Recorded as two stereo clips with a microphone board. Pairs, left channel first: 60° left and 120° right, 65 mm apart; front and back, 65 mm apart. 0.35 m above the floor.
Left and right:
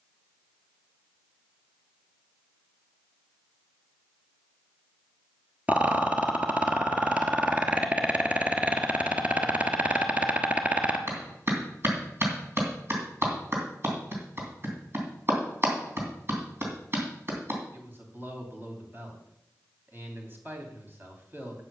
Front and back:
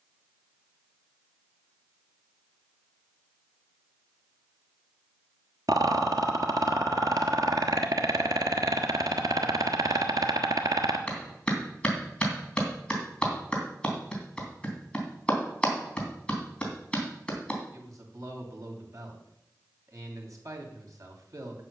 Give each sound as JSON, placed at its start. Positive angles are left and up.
{"t": 5.7, "sound": "a rattle", "azimuth_deg": 175, "distance_m": 1.2}
{"t": 11.1, "sound": "a clap", "azimuth_deg": -70, "distance_m": 3.0}
{"t": 17.7, "sound": "a man speaking", "azimuth_deg": -170, "distance_m": 3.0}